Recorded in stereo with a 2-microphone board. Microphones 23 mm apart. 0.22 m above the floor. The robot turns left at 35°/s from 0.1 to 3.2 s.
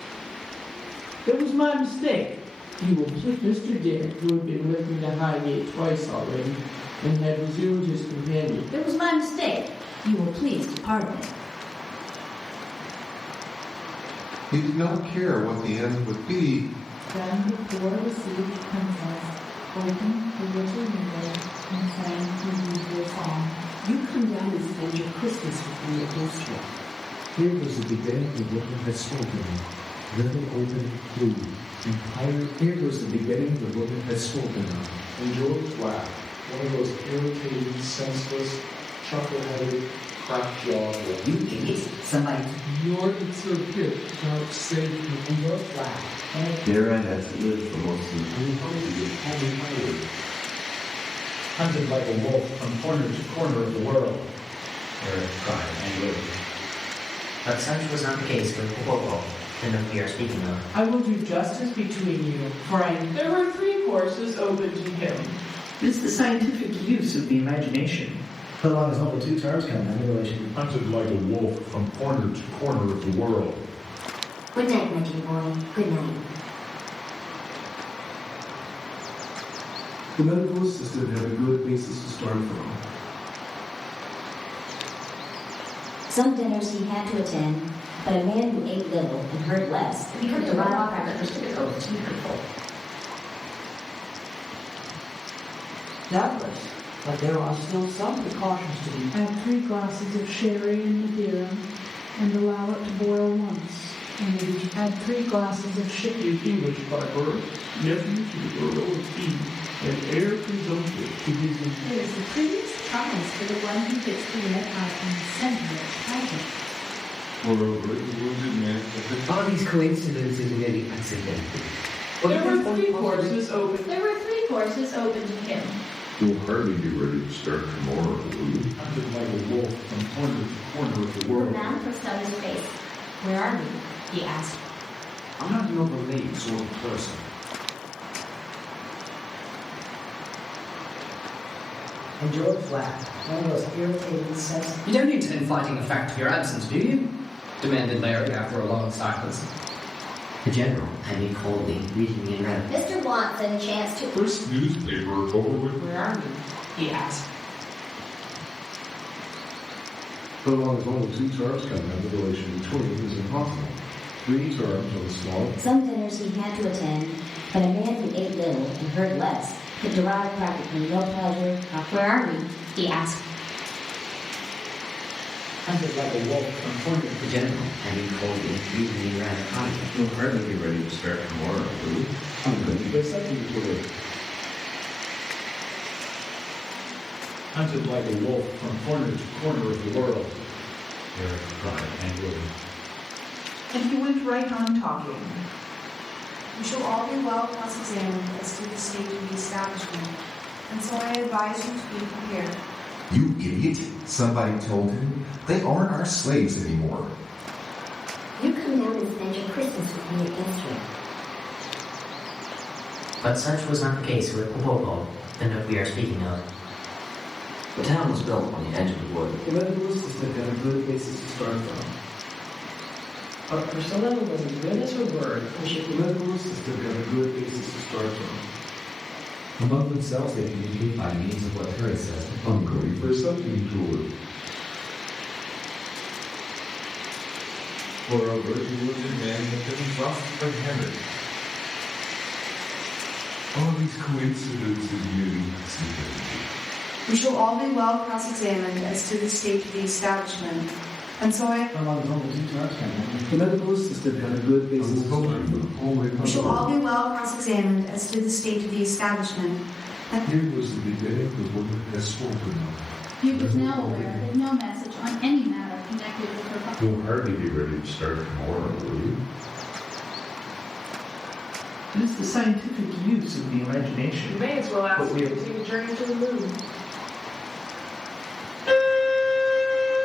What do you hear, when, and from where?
1.3 s a woman speaking: 80° left, 1.4 m; by 3.3 s 15° left, 1.4 m
3.4 s a woman speaking: 25° right (ahead or behind), 1.1 m
8.7 s a woman speaking: 5° left (ahead or behind), 1.2 m
14.5 s a man speaking: 35° right (ahead or behind), 1.4 m
17.1 s a woman speaking: 40° left (ahead or behind), 1.2 m
23.8 s a woman speaking: 20° right (ahead or behind), 1.1 m
27.4 s a man speaking: 15° right (ahead or behind), 1.0 m
32.6 s a man speaking: 10° left (ahead or behind), 1.4 m
35.2 s a man speaking: 10° left (ahead or behind), 1.4 m
41.2 s a man speaking: 25° right (ahead or behind), 1.4 m
42.6 s a woman speaking: 10° left (ahead or behind), 1.5 m
45.2 s a man speaking: 20° left (ahead or behind), 0.9 m
46.6 s a man speaking: 25° left (ahead or behind), 1.6 m
48.3 s a man speaking: 20° right (ahead or behind), 1.4 m
51.6 s a man speaking: 35° left (ahead or behind), 1.3 m
57.5 s a man speaking: 20° left (ahead or behind), 1.1 m
60.7 s a woman speaking: 35° left (ahead or behind), 1.8 m
63.1 s a woman speaking: 20° left (ahead or behind), 1.0 m
65.8 s a man speaking: 20° right (ahead or behind), 1.1 m
68.6 s a man speaking: 15° left (ahead or behind), 1.1 m
70.5 s a man speaking: centre (ahead or behind), 1.8 m
74.5 s a woman speaking: 25° right (ahead or behind), 1.5 m
80.2 s a man speaking: 35° left (ahead or behind), 1.7 m
86.1 s a woman speaking: 15° right (ahead or behind), 1.7 m
90.1 s a woman speaking: 25° left (ahead or behind), 1.2 m
96.1 s a woman speaking: 45° right (ahead or behind), 1.4 m
99.1 s a woman speaking: 20° right (ahead or behind), 1.0 m
104.8 s a woman speaking: 5° left (ahead or behind), 1.5 m
106.2 s a man speaking: 5° right (ahead or behind), 1.2 m
111.8 s a woman speaking: 15° left (ahead or behind), 1.8 m
117.4 s a man speaking: 35° right (ahead or behind), 1.7 m
119.3 s a man speaking: centre (ahead or behind), 1.6 m
122.3 s a woman speaking: 5° right (ahead or behind), 1.3 m
123.9 s a woman speaking: 20° right (ahead or behind), 1.2 m
126.2 s a man speaking: 10° left (ahead or behind), 1.3 m
128.8 s a man speaking: 35° left (ahead or behind), 1.4 m
131.3 s a woman speaking: 20° right (ahead or behind), 1.7 m
133.2 s a woman speaking: 20° left (ahead or behind), 1.1 m
135.4 s a man speaking: 20° right (ahead or behind), 1.3 m
142.2 s a man speaking: 10° left (ahead or behind), 1.0 m
144.9 s a man speaking: 15° left (ahead or behind), 1.0 m
150.4 s a man speaking: 5° left (ahead or behind), 1.1 m
152.7 s a woman speaking: 15° right (ahead or behind), 1.5 m
154.1 s a man speaking: 20° left (ahead or behind), 1.1 m
155.8 s a woman speaking: 5° left (ahead or behind), 1.1 m
160.4 s a man speaking: 30° right (ahead or behind), 1.1 m
165.6 s a woman speaking: 20° right (ahead or behind), 1.0 m
171.9 s a woman speaking: 10° right (ahead or behind), 1.0 m
175.7 s a man speaking: centre (ahead or behind), 1.5 m
177.2 s a man speaking: 10° right (ahead or behind), 1.4 m
179.9 s a man speaking: 35° left (ahead or behind), 2.0 m
182.4 s a man speaking: 20° right (ahead or behind), 1.2 m
187.5 s a man speaking: centre (ahead or behind), 1.6 m
193.7 s a woman speaking: 5° right (ahead or behind), 1.2 m
196.6 s a woman speaking: 25° left (ahead or behind), 1.1 m
203.1 s a man speaking: 10° left (ahead or behind), 1.2 m
208.4 s a woman speaking: 5° right (ahead or behind), 1.7 m
213.2 s a man speaking: 15° right (ahead or behind), 1.8 m
217.8 s a man speaking: 10° right (ahead or behind), 1.5 m
219.4 s a man speaking: 5° right (ahead or behind), 1.7 m
223.5 s a woman speaking: 30° left (ahead or behind), 1.7 m
225.9 s a man speaking: 30° right (ahead or behind), 1.4 m
229.6 s a man speaking: 10° left (ahead or behind), 1.4 m
232.4 s a man speaking: 10° right (ahead or behind), 1.8 m
238.1 s a man speaking: 5° right (ahead or behind), 2.0 m
243.5 s a man speaking: centre (ahead or behind), 1.7 m
247.1 s a woman speaking: 20° left (ahead or behind), 1.0 m
251.7 s a man speaking: 30° right (ahead or behind), 1.3 m
253.3 s a man speaking: 20° right (ahead or behind), 0.9 m
254.8 s a man speaking: 20° left (ahead or behind), 1.1 m
256.2 s a woman speaking: centre (ahead or behind), 1.9 m
260.3 s a man speaking: 25° left (ahead or behind), 2.0 m
263.2 s a woman speaking: 40° left (ahead or behind), 1.4 m
266.8 s a man speaking: 15° left (ahead or behind), 1.1 m
271.9 s a man speaking: 45° right (ahead or behind), 1.4 m
274.3 s a woman speaking: 5° right (ahead or behind), 1.2 m
278.7 s a violin: 20° left (ahead or behind), 1.3 m